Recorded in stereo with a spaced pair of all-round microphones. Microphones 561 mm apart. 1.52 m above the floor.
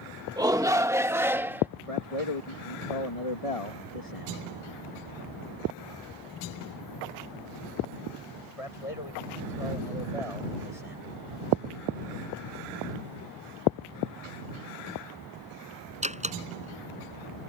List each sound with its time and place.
0.4 s a shout: 5° right (ahead or behind)
1.9 s a man speaking: 75° left (ahead or behind)
8.6 s a man speaking: 80° left
16.0 s a door slam: 10° right (ahead or behind)